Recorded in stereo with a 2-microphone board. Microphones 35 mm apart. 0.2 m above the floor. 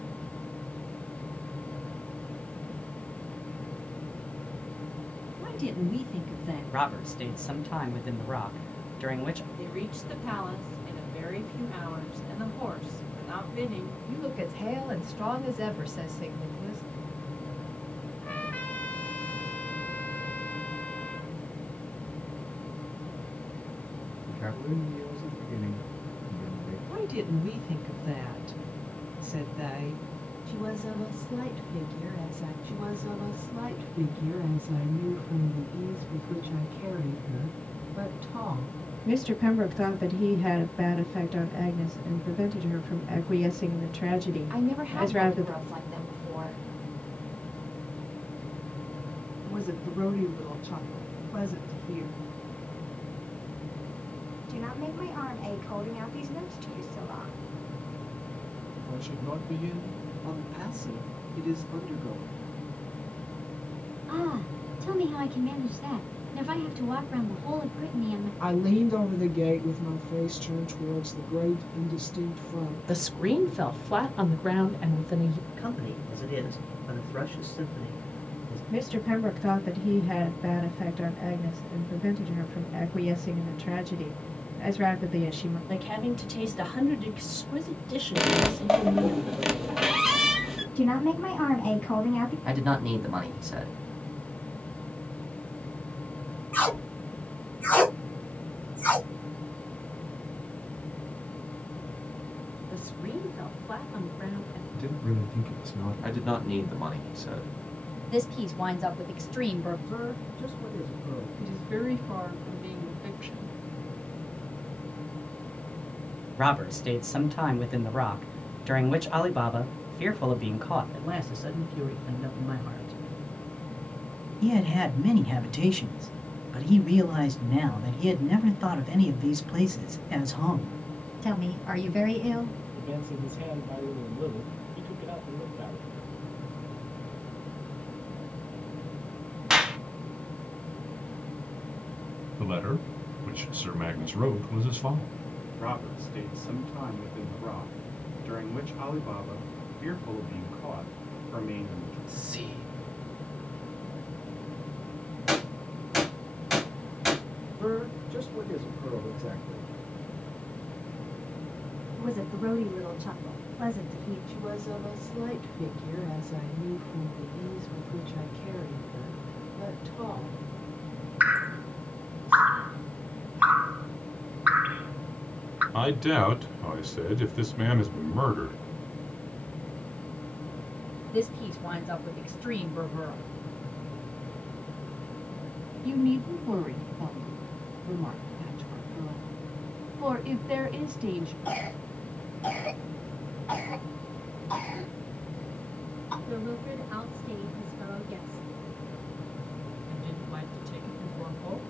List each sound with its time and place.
5.4 s a woman speaking: 30° left (ahead or behind), 1.6 m
6.7 s a man speaking: 30° left (ahead or behind), 1.1 m
9.6 s a woman speaking: 10° left (ahead or behind), 1.9 m
14.1 s a woman speaking: 15° right (ahead or behind), 1.5 m
18.2 s a trumpet: 50° left (ahead or behind), 0.9 m
24.3 s a man speaking: 35° left (ahead or behind), 1.2 m
26.9 s a woman speaking: 35° right (ahead or behind), 1.5 m
30.5 s a woman speaking: 30° left (ahead or behind), 1.5 m
32.6 s a woman speaking: 50° right (ahead or behind), 1.8 m
39.0 s a woman speaking: 10° left (ahead or behind), 1.6 m
44.5 s a woman speaking: 25° right (ahead or behind), 1.4 m
49.5 s a woman speaking: 50° left (ahead or behind), 2.5 m
54.5 s a woman speaking: 15° left (ahead or behind), 1.6 m
58.8 s a man speaking: 5° right (ahead or behind), 1.3 m
60.2 s a man speaking: 20° right (ahead or behind), 1.7 m
64.1 s a woman speaking: 30° right (ahead or behind), 1.1 m
68.4 s a woman speaking: 25° left (ahead or behind), 2 m
72.9 s a woman speaking: 10° left (ahead or behind), 1.0 m
75.5 s a man speaking: 60° left (ahead or behind), 2.0 m
78.7 s a woman speaking: 10° left (ahead or behind), 1.3 m
85.7 s a woman speaking: 10° left (ahead or behind), 2.5 m
88.2 s a squeak: 15° right (ahead or behind), 0.7 m
90.8 s a woman speaking: 40° left (ahead or behind), 2 m
92.5 s a man speaking: 10° right (ahead or behind), 1.9 m
96.5 s tape being pulled: 55° left (ahead or behind), 2.5 m
102.7 s a woman speaking: 50° left (ahead or behind), 2.5 m
104.7 s a man speaking: 25° left (ahead or behind), 2 m
106.0 s a man speaking: 10° left (ahead or behind), 1.6 m
108.1 s a woman speaking: 15° left (ahead or behind), 1.3 m
109.9 s a man speaking: 65° left (ahead or behind), 2.5 m
111.4 s a woman speaking: 25° right (ahead or behind), 1.8 m
116.4 s a man speaking: 15° left (ahead or behind), 1.2 m
120.9 s a man speaking: 15° right (ahead or behind), 1.3 m
124.4 s a man speaking: 15° left (ahead or behind), 1.1 m
131.2 s a woman speaking: 20° left (ahead or behind), 1.6 m
132.7 s a man speaking: 40° right (ahead or behind), 1.8 m
139.5 s a clap: 15° right (ahead or behind), 0.9 m
142.4 s a man speaking: 45° right (ahead or behind), 1.4 m
145.6 s a man speaking: 45° left (ahead or behind), 1.5 m
152.1 s whispering: 30° right (ahead or behind), 1.4 m
155.3 s a gunshot: centre (ahead or behind), 2 m
157.6 s a man speaking: 5° right (ahead or behind), 1.9 m
162.0 s a woman speaking: 30° right (ahead or behind), 1.3 m
164.3 s a woman speaking: 20° left (ahead or behind), 1.8 m
171.2 s dripping: 40° right (ahead or behind), 1.8 m
175.7 s a man speaking: 5° right (ahead or behind), 1.1 m
181.1 s a woman speaking: 50° left (ahead or behind), 2.5 m
185.8 s a woman speaking: 30° right (ahead or behind), 1.1 m
191.4 s a cough: 45° left (ahead or behind), 2 m
196.3 s a woman speaking: 40° right (ahead or behind), 1.5 m
199.9 s a woman speaking: 5° left (ahead or behind), 2.5 m